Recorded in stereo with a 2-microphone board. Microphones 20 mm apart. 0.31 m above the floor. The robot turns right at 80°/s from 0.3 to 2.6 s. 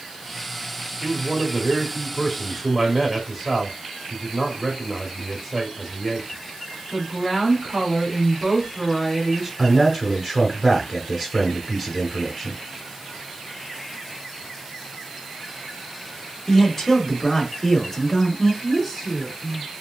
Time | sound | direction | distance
1.0 | a man speaking | 10° left (ahead or behind) | 0.9 m
6.9 | a woman speaking | 30° right (ahead or behind) | 1.4 m
9.6 | a man speaking | 20° right (ahead or behind) | 1.0 m
16.5 | a man speaking | 15° left (ahead or behind) | 0.9 m
18.6 | a woman speaking | 10° left (ahead or behind) | 1.1 m